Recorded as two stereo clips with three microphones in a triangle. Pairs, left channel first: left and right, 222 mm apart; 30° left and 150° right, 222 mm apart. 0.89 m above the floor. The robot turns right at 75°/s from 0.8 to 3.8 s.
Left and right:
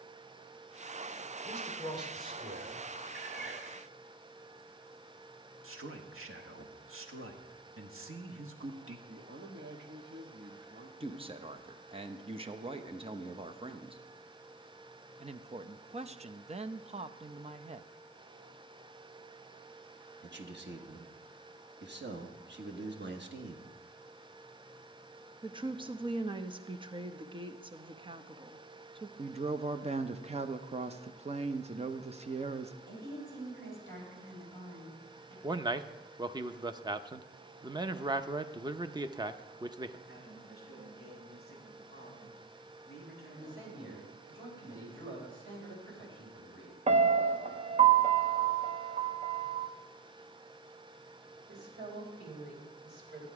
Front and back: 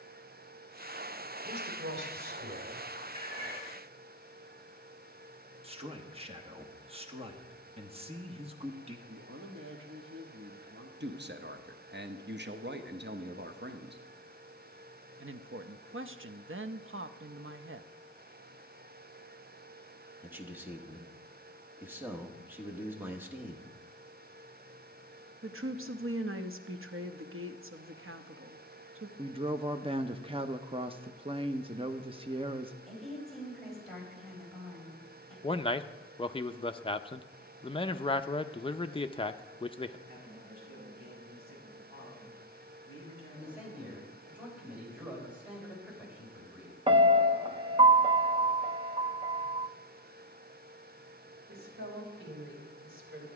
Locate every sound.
1.4 s a man speaking: 140° left, 3 m; by 2.9 s 110° right, 3 m
3.1 s a cat meowing: 80° right, 4 m; by 3.6 s 45° right, 4 m
5.6 s a man speaking: 85° right, 1.3 m
9.1 s a man speaking: 130° right, 1.2 m
11.0 s a man speaking: 150° right, 0.8 m
15.2 s a man speaking: 150° right, 0.6 m
20.2 s a man speaking: 70° right, 1.3 m
25.4 s a woman speaking: 160° right, 0.7 m
29.2 s a woman speaking: 115° right, 0.6 m
32.9 s a woman speaking: 60° right, 5 m
35.4 s a man speaking: 30° right, 0.5 m
40.1 s a man speaking: 105° right, 6.5 m
43.3 s a man speaking: 65° right, 4 m
46.9 s a piano: 110° right, 0.8 m
51.5 s a woman speaking: 130° right, 3.5 m